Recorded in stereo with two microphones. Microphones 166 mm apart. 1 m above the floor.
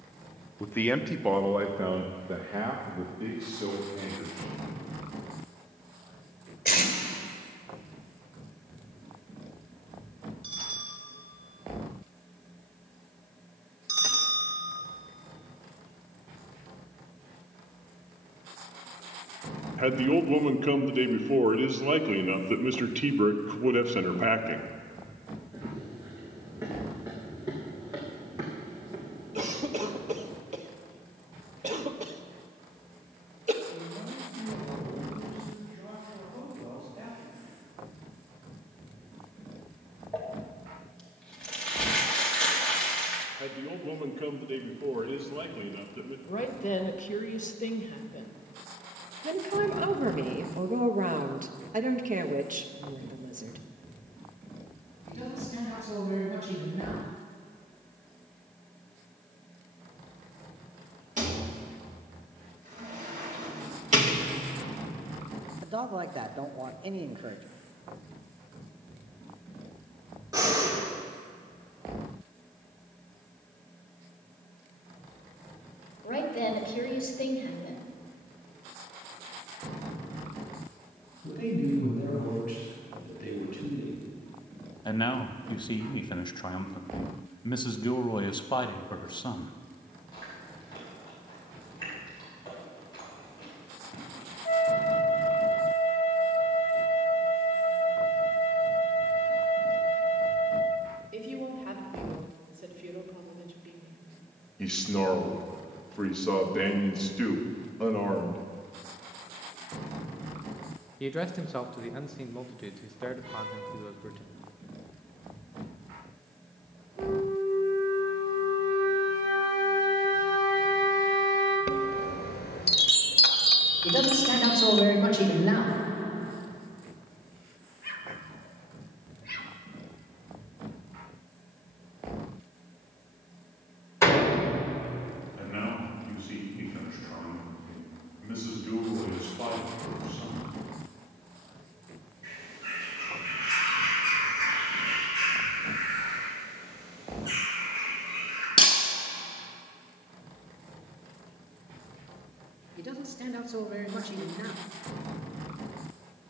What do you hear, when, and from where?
0.6 s a man speaking: 15° left (ahead or behind), 0.6 m; by 4.6 s 30° right (ahead or behind), 2.5 m
6.7 s tape being pulled: 60° left (ahead or behind), 2.5 m
10.4 s a bell: 35° right (ahead or behind), 2 m
13.9 s a bell: 20° right (ahead or behind), 1.5 m
19.8 s a man speaking: 45° right (ahead or behind), 0.7 m
25.5 s running footsteps: 20° right (ahead or behind), 5 m; by 30.4 s 25° right (ahead or behind), 2.5 m
29.4 s a cough: 45° right (ahead or behind), 1.2 m
33.6 s a man speaking: 35° right (ahead or behind), 5.5 m
40.1 s crumpling: 5° left (ahead or behind), 2 m
43.4 s a man speaking: 35° right (ahead or behind), 1.2 m
46.3 s a woman speaking: 50° left (ahead or behind), 1.0 m
49.2 s a woman speaking: 50° right (ahead or behind), 0.9 m
55.1 s a man speaking: 45° right (ahead or behind), 5.5 m
61.2 s a rattle: 50° right (ahead or behind), 2.0 m
65.6 s a man speaking: 35° right (ahead or behind), 0.6 m
70.3 s breathing: 20° right (ahead or behind), 2.5 m
76.0 s a woman speaking: 60° left (ahead or behind), 2 m
81.2 s a man speaking: 60° left (ahead or behind), 5 m
84.8 s a man speaking: 25° left (ahead or behind), 0.7 m
90.1 s chewing: 25° left (ahead or behind), 5.5 m
94.5 s a flute: 40° left (ahead or behind), 0.7 m
101.1 s a woman speaking: 55° right (ahead or behind), 2.5 m
104.6 s a man speaking: 5° left (ahead or behind), 1.6 m
111.0 s a man speaking: 5° left (ahead or behind), 0.5 m
113.2 s a violin: 35° right (ahead or behind), 2.5 m
117.0 s a flute: 25° left (ahead or behind), 4 m
121.7 s a chime: 75° left (ahead or behind), 0.7 m
123.8 s a man speaking: 25° left (ahead or behind), 3 m
127.8 s an explosion: 80° left, 1.1 m
134.0 s a door slam: 15° left (ahead or behind), 2.5 m
135.4 s a man speaking: 15° left (ahead or behind), 5.5 m
142.2 s a bird: 25° right (ahead or behind), 6 m
148.6 s breaking glass: 35° left (ahead or behind), 1.5 m
152.8 s a man speaking: 80° right, 1.3 m